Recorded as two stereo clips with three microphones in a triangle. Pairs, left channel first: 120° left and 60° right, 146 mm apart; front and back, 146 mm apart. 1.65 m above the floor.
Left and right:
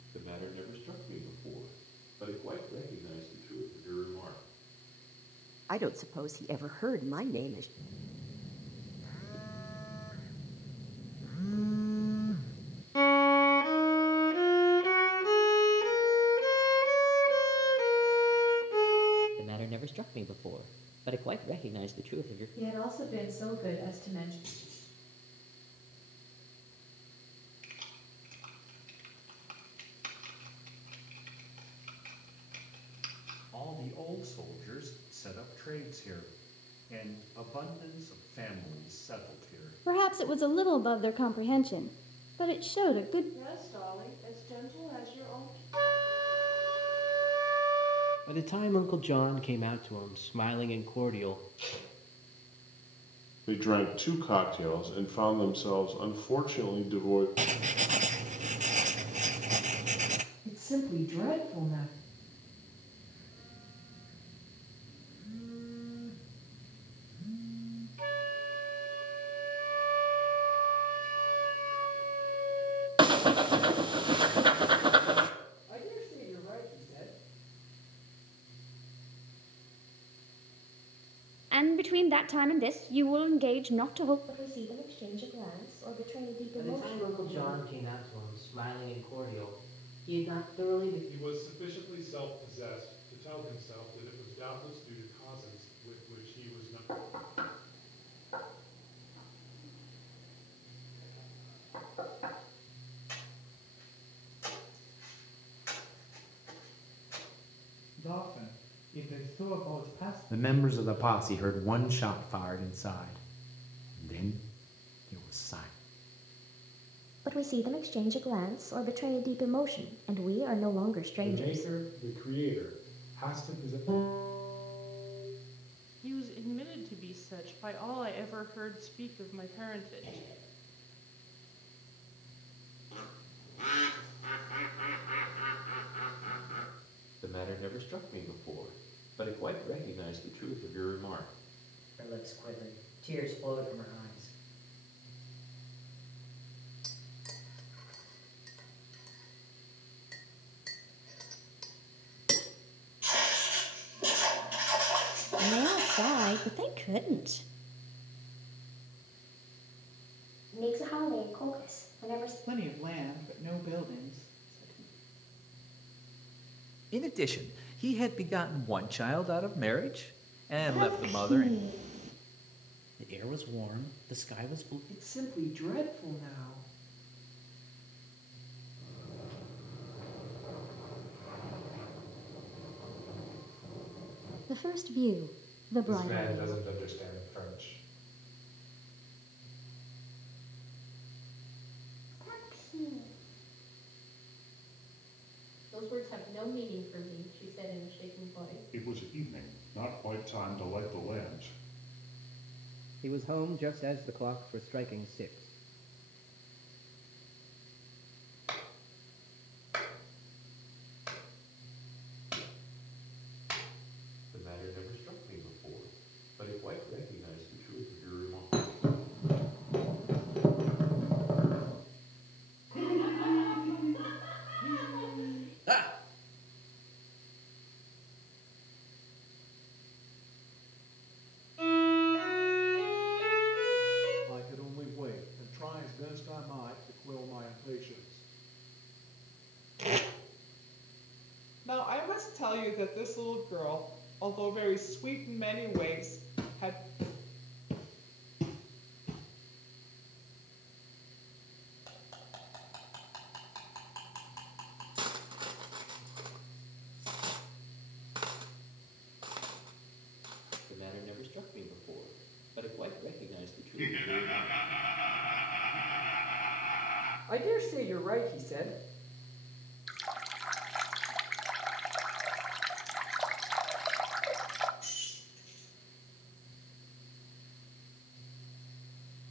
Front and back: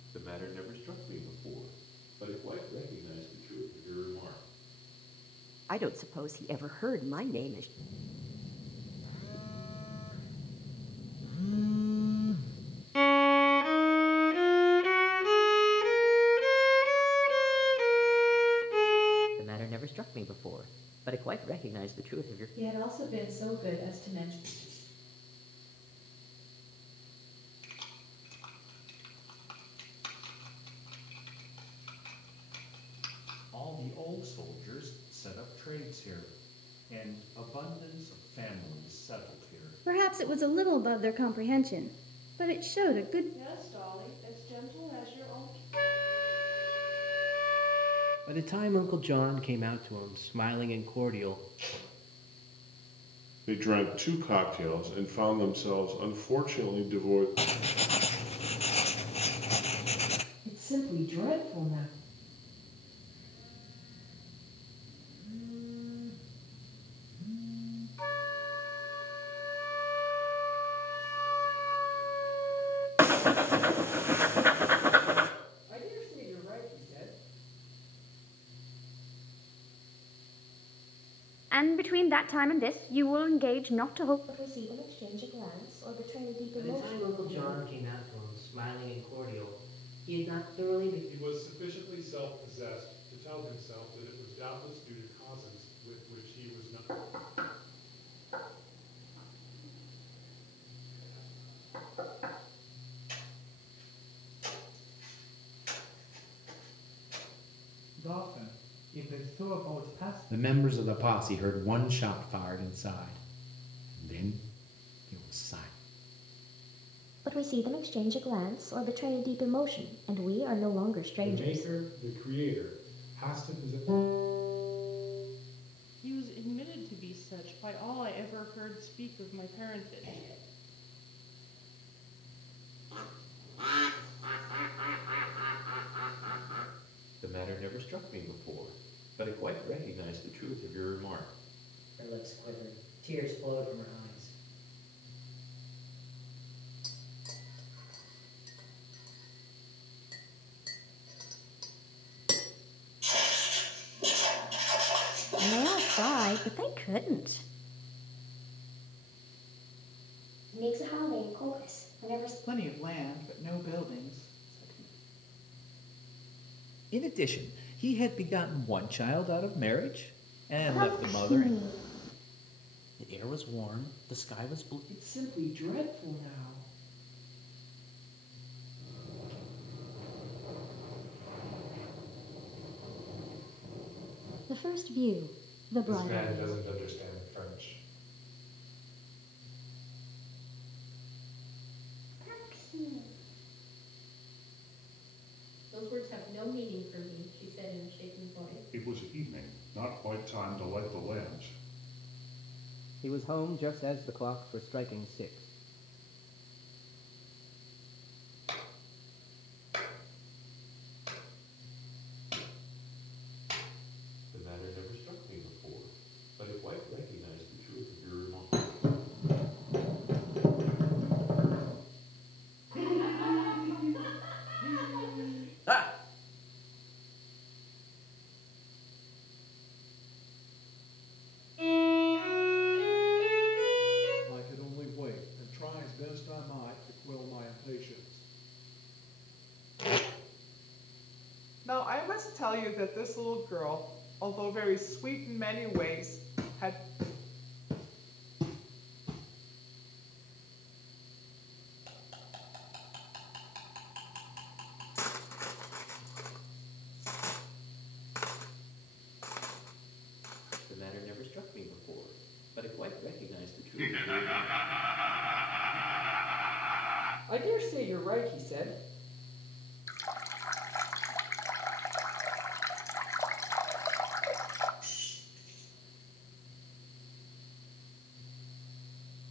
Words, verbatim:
The matter never struck me before, but I quite recognize the truth of your remark. I don't suppose he ever heard my name as The matter never struck me before, but I quite recognize the truth of your He had also been so good as to mention All the old soldiers set up trades here, and abundance of families settled here. Perhaps it was a little above their comprehension, but it showed a good Yes, Dolly, as gentle as your own By the time Uncle John came out to him, smiling and cordial, They drank two cocktails and found themselves unfortunately devoid. It's simply dreadful now. I dare say you're right, he said. And between that time and this, you will engage not to hope of receiving exchange a glance or betray a deep by the time Uncle John came out to him, smiling and cordial, he had not thoroughly be- He was sufficiently self-possessed to tell himself that it was doubtless due to causes with which he was not. Often, if they saw a boat pass, the members of the posse heard one shot fired inside. And then it was silent. But we see them exchange a glance or betray a deep emotion, and we are no longer strangers. The maker, the creator, has to possess. He was admitted to be such by all I ever heard speak of my parentage. The matter never struck me before, but I quite recognize the truth of your remark. Her lips quivered. Tears flowed from her eyes. They all tried, but they couldn't. It makes a holiday in Colchis. Whenever plenty of land, but no buildings, said he. In addition, he had begotten one child out of marriage and left the mother. And the air was warm, the sky was blue. It's simply dreadful now. The first view, the bride. This man doesn't understand French. Those words have no meaning for me, she said in a shaking voice. It was evening, not quite time to light the lamps. He was home just as the clocks were striking six. The matter never struck me before, but I quite recognize the truth of your remark. Ah! I could only wait and try as best I might to quell my impatience. Now, I must tell you that this little girl, although very sweet in many ways, had The matter never struck me before, but I quite recognize the truth of your remark. I dare say you're right, he said.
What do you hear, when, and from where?
0.1 s a man speaking: 85° right, 1.9 m; by 4.4 s 160° right, 5.5 m
5.7 s a woman speaking: 115° right, 0.5 m
7.8 s a phone buzzing: 50° left, 0.7 m
12.9 s a violin: 85° left, 0.8 m
19.4 s a man speaking: 105° right, 0.6 m
22.6 s a woman speaking: 165° right, 6 m
24.4 s a clunk: 170° left, 5 m
27.6 s keys jangling: 45° right, 2.0 m
33.5 s a man speaking: 50° left, 2.5 m
39.9 s a woman speaking: 175° left, 0.7 m
43.3 s a woman speaking: 175° right, 5.5 m
45.7 s a flute: straight ahead, 0.9 m
48.3 s a man speaking: 160° left, 0.9 m
51.6 s tape being pulled: 170° left, 3.5 m
53.5 s a man speaking: 175° left, 1.7 m
57.4 s writing: 35° right, 0.5 m
60.5 s a woman speaking: 135° right, 3.5 m
61.9 s a phone buzzing: 155° right, 7.5 m
68.0 s a flute: 70° right, 0.9 m
73.0 s breathing: 110° right, 0.8 m
75.7 s a man speaking: 175° left, 5 m
81.5 s a woman speaking: 70° right, 0.5 m
84.3 s a woman speaking: 125° right, 3 m
86.6 s a man speaking: 175° left, 5.5 m
91.1 s a man speaking: 170° left, 4.5 m
96.9 s knocking: 160° left, 4.5 m
103.1 s breathing: 165° right, 6 m
108.0 s a man speaking: 155° left, 2 m
110.3 s a man speaking: 165° right, 1.3 m
117.2 s a woman speaking: 125° right, 1.0 m
121.2 s a man speaking: 175° right, 5.5 m
123.9 s a guitar: 170° left, 7.5 m
126.0 s a woman speaking: 30° left, 1.9 m
130.0 s a gunshot: 165° left, 6 m
132.9 s a bird: 135° left, 2 m
137.2 s a man speaking: straight behind, 3 m
142.0 s a man speaking: 160° right, 7 m
146.8 s tapping: 155° right, 1.6 m
153.0 s writing: 140° right, 4 m
155.4 s a woman speaking: 75° right, 0.7 m
160.5 s a woman speaking: 160° right, 6 m
162.4 s a woman speaking: 35° right, 2 m
166.9 s a man speaking: 30° left, 0.9 m
170.6 s a child speaking: 55° right, 1.4 m
173.0 s a man speaking: 45° right, 1.1 m
174.9 s a woman speaking: 155° right, 4 m
178.8 s snoring: 165° right, 7 m
184.5 s a woman speaking: 125° right, 0.7 m
185.8 s a man speaking: 175° left, 7.5 m
192.1 s a child speaking: 175° right, 3 m
195.7 s a woman speaking: straight behind, 5.5 m
198.7 s a man speaking: 155° left, 3.5 m
203.0 s a man speaking: 45° right, 0.5 m
208.5 s a clap: 145° right, 4 m
214.3 s a man speaking: 135° right, 3.5 m
218.5 s a thud: 155° right, 3 m
222.7 s laughter: 155° left, 2 m
225.7 s a shout: 75° right, 1.3 m
231.6 s a violin: 155° right, 4.5 m
234.3 s a man speaking: 10° left, 2.5 m
239.8 s tape being pulled: 40° right, 1.2 m
241.7 s a woman speaking: 75° left, 2 m
245.7 s footsteps: 130° left, 1.7 m
251.9 s cutlery clinking: 175° right, 4 m
254.9 s cutlery clinking: 55° right, 1.0 m
260.7 s a man speaking: 20° right, 3 m
263.8 s laughter: 95° left, 1.7 m
267.3 s a man speaking: 130° right, 3 m
269.9 s a running tap: 30° left, 0.7 m
274.8 s keys jangling: 165° left, 4 m